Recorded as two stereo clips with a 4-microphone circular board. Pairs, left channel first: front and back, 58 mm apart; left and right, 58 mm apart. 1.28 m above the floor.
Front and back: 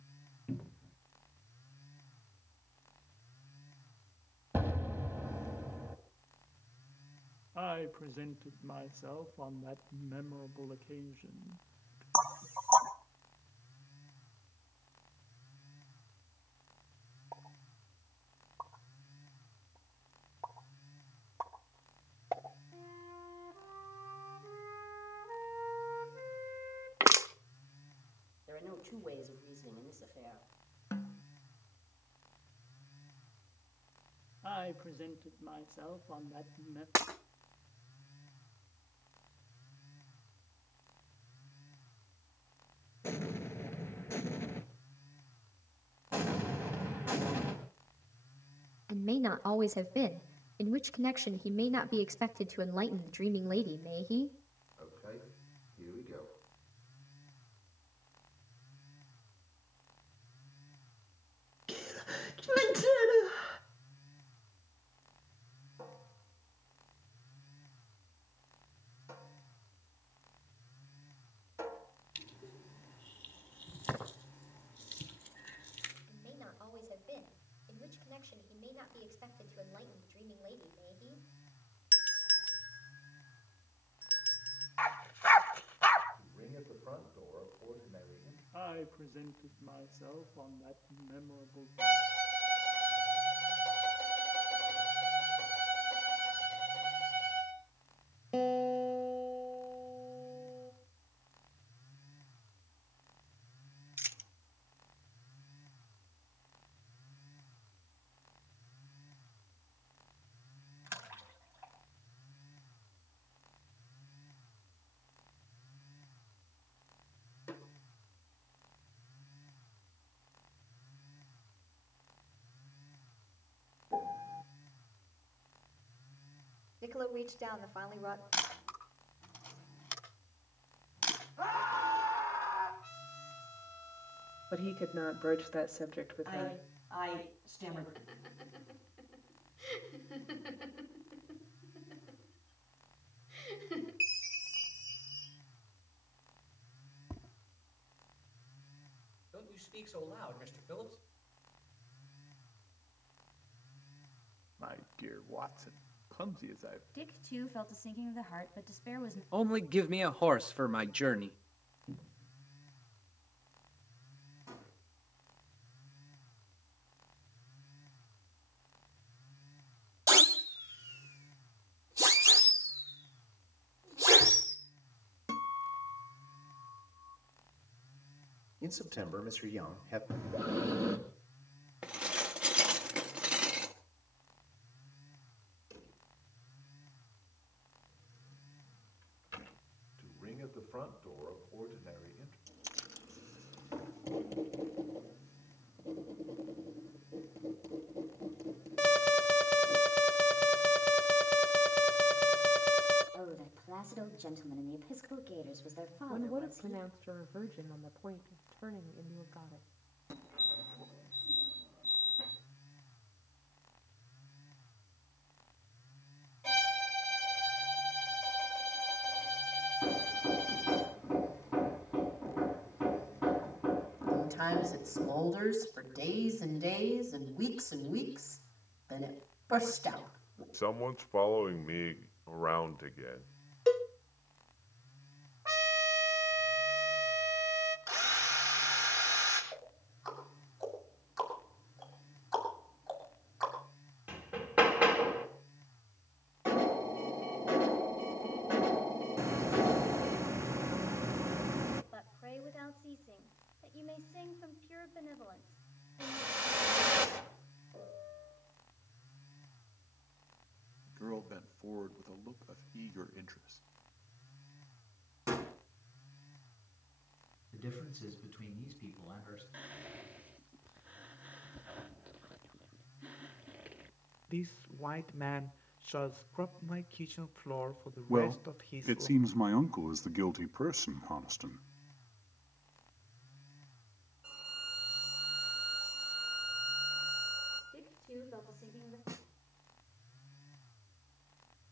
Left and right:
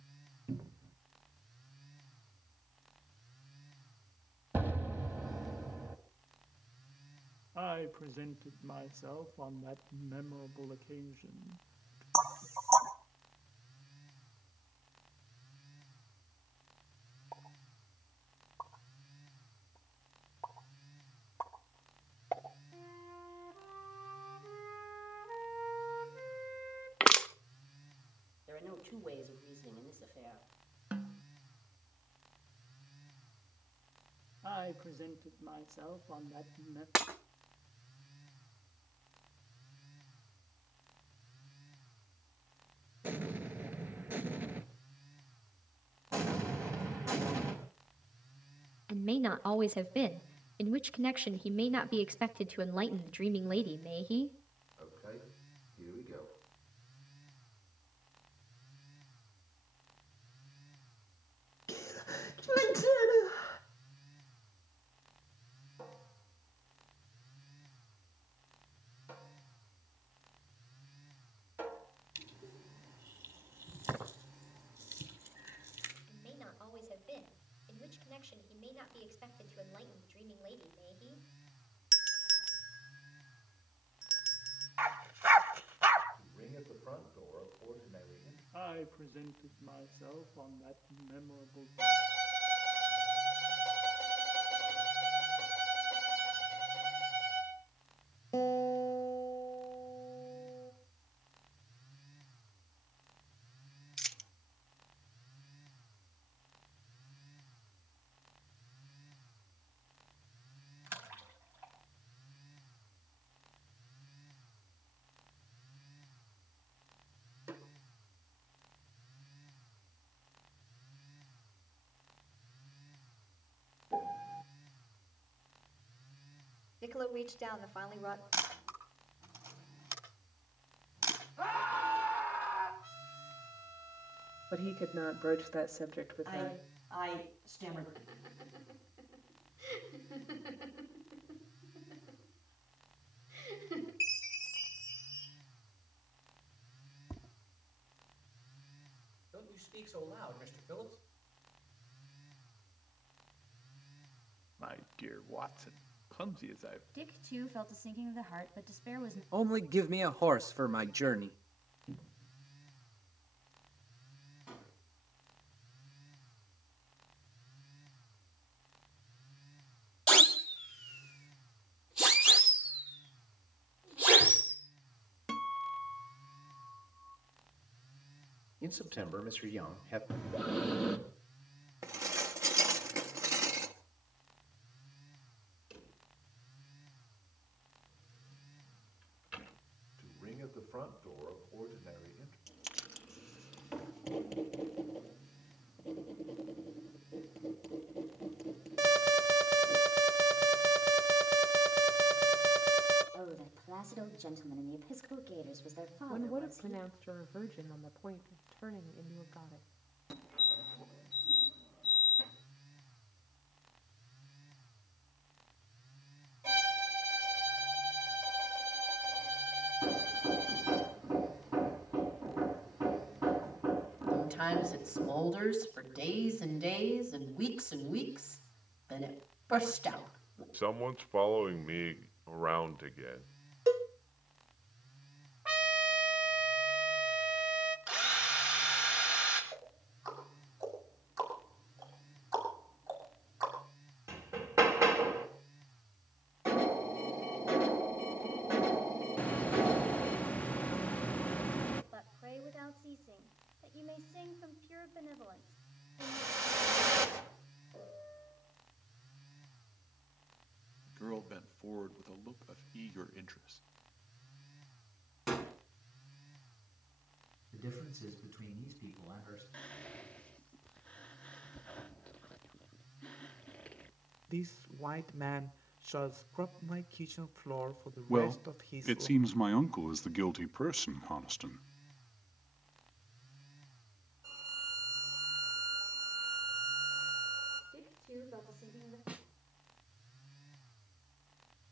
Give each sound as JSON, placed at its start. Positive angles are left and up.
{"t": 0.5, "sound": "a cupboard door", "azimuth_deg": -75, "distance_m": 0.6}
{"t": 4.5, "sound": "an explosion", "azimuth_deg": -135, "distance_m": 2.0}
{"t": 7.5, "sound": "a woman speaking", "azimuth_deg": -130, "distance_m": 1.2}
{"t": 12.1, "sound": "knocking", "azimuth_deg": -125, "distance_m": 0.9}
{"t": 17.3, "sound": "a pop", "azimuth_deg": 150, "distance_m": 2.5}
{"t": 22.7, "sound": "a flute", "azimuth_deg": -155, "distance_m": 2.5}
{"t": 27.0, "sound": "crushing", "azimuth_deg": 165, "distance_m": 0.7}
{"t": 28.5, "sound": "a woman speaking", "azimuth_deg": -140, "distance_m": 5.0}
{"t": 30.9, "sound": "a snare drum", "azimuth_deg": -30, "distance_m": 1.2}
{"t": 34.4, "sound": "a woman speaking", "azimuth_deg": -115, "distance_m": 1.8}
{"t": 37.0, "sound": "breaking glass", "azimuth_deg": -170, "distance_m": 2.5}
{"t": 43.0, "sound": "an explosion", "azimuth_deg": -40, "distance_m": 1.9}
{"t": 46.1, "sound": "an explosion", "azimuth_deg": -125, "distance_m": 6.5}
{"t": 48.9, "sound": "a woman speaking", "azimuth_deg": -160, "distance_m": 1.3}
{"t": 54.8, "sound": "a man speaking", "azimuth_deg": -120, "distance_m": 6.0}
{"t": 61.7, "sound": "a sneeze", "azimuth_deg": 100, "distance_m": 1.4}
{"t": 65.8, "sound": "a cupboard door", "azimuth_deg": -145, "distance_m": 4.0}
{"t": 72.2, "sound": "crushing", "azimuth_deg": -65, "distance_m": 5.0}
{"t": 76.1, "sound": "a woman speaking", "azimuth_deg": -175, "distance_m": 5.5}
{"t": 81.9, "sound": "a doorbell", "azimuth_deg": -160, "distance_m": 1.1}
{"t": 84.8, "sound": "a dog barking", "azimuth_deg": -55, "distance_m": 1.8}
{"t": 86.1, "sound": "a man speaking", "azimuth_deg": -175, "distance_m": 4.5}
{"t": 88.5, "sound": "a woman speaking", "azimuth_deg": -145, "distance_m": 2.5}
{"t": 91.8, "sound": "a violin", "azimuth_deg": -120, "distance_m": 6.5}
{"t": 98.3, "sound": "a guitar", "azimuth_deg": 110, "distance_m": 2.5}
{"t": 104.0, "sound": "a dropped coin", "azimuth_deg": 170, "distance_m": 0.7}
{"t": 110.9, "sound": "a splash", "azimuth_deg": -135, "distance_m": 4.5}
{"t": 117.5, "sound": "a snare drum", "azimuth_deg": -50, "distance_m": 2.5}
{"t": 123.9, "sound": "a piano", "azimuth_deg": -165, "distance_m": 0.9}
{"t": 126.8, "sound": "a woman speaking", "azimuth_deg": 180, "distance_m": 4.0}
{"t": 128.3, "sound": "a camera shutter", "azimuth_deg": -65, "distance_m": 4.0}
{"t": 131.4, "sound": "a scream", "azimuth_deg": -150, "distance_m": 9.0}
{"t": 132.8, "sound": "a trumpet", "azimuth_deg": -75, "distance_m": 4.0}
{"t": 134.5, "sound": "a woman speaking", "azimuth_deg": -110, "distance_m": 2.5}
{"t": 136.2, "sound": "a man speaking", "azimuth_deg": -115, "distance_m": 9.0}
{"t": 137.9, "sound": "laughter", "azimuth_deg": -85, "distance_m": 6.5}
{"t": 144.0, "sound": "a chime", "azimuth_deg": -125, "distance_m": 8.5}
{"t": 147.1, "sound": "tapping", "azimuth_deg": 125, "distance_m": 2.5}
{"t": 149.3, "sound": "a man speaking", "azimuth_deg": -80, "distance_m": 6.0}
{"t": 154.6, "sound": "a man speaking", "azimuth_deg": 170, "distance_m": 1.2}
{"t": 156.9, "sound": "a woman speaking", "azimuth_deg": -50, "distance_m": 1.7}
{"t": 159.3, "sound": "a man speaking", "azimuth_deg": -105, "distance_m": 0.8}
{"t": 161.9, "sound": "a cupboard door", "azimuth_deg": 180, "distance_m": 1.0}
{"t": 164.5, "sound": "a gunshot", "azimuth_deg": -160, "distance_m": 5.0}
{"t": 170.1, "sound": "a siren", "azimuth_deg": 160, "distance_m": 2.5}
{"t": 175.3, "sound": "a guitar", "azimuth_deg": 175, "distance_m": 1.0}
{"t": 178.6, "sound": "a man speaking", "azimuth_deg": -150, "distance_m": 3.0}
{"t": 180.1, "sound": "breathing", "azimuth_deg": -175, "distance_m": 2.5}
{"t": 181.8, "sound": "dishes clattering", "azimuth_deg": -110, "distance_m": 1.4}
{"t": 185.7, "sound": "a drawer", "azimuth_deg": -165, "distance_m": 7.0}
{"t": 190.0, "sound": "a man speaking", "azimuth_deg": -115, "distance_m": 5.0}
{"t": 192.5, "sound": "writing", "azimuth_deg": -175, "distance_m": 4.5}
{"t": 198.8, "sound": "an alarm", "azimuth_deg": -70, "distance_m": 1.9}
{"t": 203.1, "sound": "a woman speaking", "azimuth_deg": -120, "distance_m": 4.0}
{"t": 206.1, "sound": "a woman speaking", "azimuth_deg": 180, "distance_m": 1.4}
{"t": 210.1, "sound": "a fire alarm", "azimuth_deg": -175, "distance_m": 3.0}
{"t": 216.4, "sound": "a violin", "azimuth_deg": -75, "distance_m": 8.5}
{"t": 219.8, "sound": "hammering", "azimuth_deg": -105, "distance_m": 6.0}
{"t": 224.1, "sound": "a woman speaking", "azimuth_deg": -160, "distance_m": 8.5}
{"t": 230.5, "sound": "a man speaking", "azimuth_deg": -30, "distance_m": 0.7}
{"t": 233.7, "sound": "a cowbell", "azimuth_deg": -75, "distance_m": 1.1}
{"t": 235.4, "sound": "a trumpet", "azimuth_deg": -160, "distance_m": 1.4}
{"t": 237.9, "sound": "a drill", "azimuth_deg": -160, "distance_m": 7.5}
{"t": 239.5, "sound": "ticking", "azimuth_deg": -90, "distance_m": 7.5}
{"t": 244.1, "sound": "hammering", "azimuth_deg": -115, "distance_m": 3.0}
{"t": 246.4, "sound": "an alarm", "azimuth_deg": -125, "distance_m": 9.5}
{"t": 249.2, "sound": "a hiss", "azimuth_deg": 155, "distance_m": 0.6}
{"t": 251.9, "sound": "a woman speaking", "azimuth_deg": -65, "distance_m": 2.5}
{"t": 256.0, "sound": "a whoosh", "azimuth_deg": -120, "distance_m": 4.0}
{"t": 257.7, "sound": "a piano", "azimuth_deg": -175, "distance_m": 5.0}
{"t": 260.9, "sound": "a man speaking", "azimuth_deg": -175, "distance_m": 1.3}
{"t": 265.3, "sound": "a gunshot", "azimuth_deg": 180, "distance_m": 3.0}
{"t": 267.5, "sound": "a man speaking", "azimuth_deg": -65, "distance_m": 7.5}
{"t": 269.5, "sound": "whispering", "azimuth_deg": 140, "distance_m": 0.6}
{"t": 274.3, "sound": "a man speaking", "azimuth_deg": -55, "distance_m": 1.0}
{"t": 278.1, "sound": "a man speaking", "azimuth_deg": 175, "distance_m": 0.8}
{"t": 284.2, "sound": "a violin", "azimuth_deg": -105, "distance_m": 5.0}
{"t": 287.7, "sound": "a woman speaking", "azimuth_deg": -75, "distance_m": 4.0}
{"t": 289.1, "sound": "a snare drum", "azimuth_deg": -160, "distance_m": 0.8}